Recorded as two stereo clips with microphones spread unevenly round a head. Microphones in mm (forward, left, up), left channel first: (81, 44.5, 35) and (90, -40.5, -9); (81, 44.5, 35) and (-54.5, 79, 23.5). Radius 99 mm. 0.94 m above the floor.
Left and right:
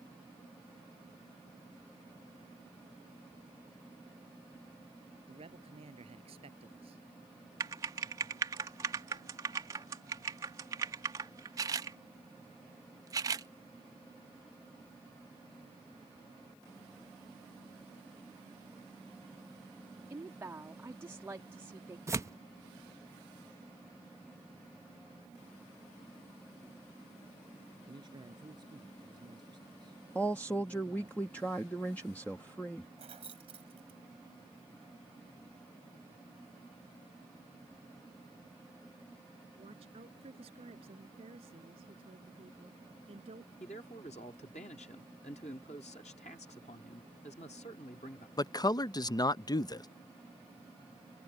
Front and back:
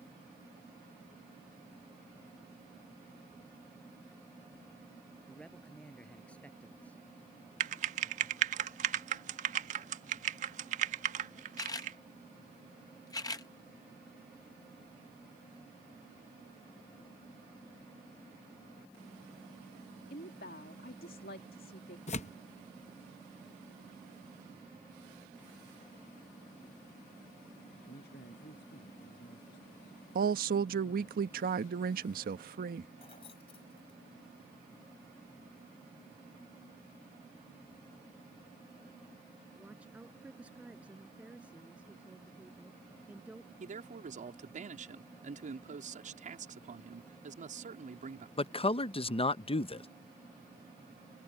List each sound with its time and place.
5.3 s a man speaking: 100° right; by 7.0 s 95° right
7.6 s typing on a keyboard: 150° right
11.6 s a camera shutter: 80° right
20.1 s a woman speaking: 30° right
22.1 s tearing paper: 55° right
27.9 s a man speaking: 50° right
30.1 s a man speaking: 175° right
33.0 s keys jangling: 75° right
39.5 s a woman speaking: 110° right
43.6 s a man speaking: 140° left
48.4 s a man speaking: 40° left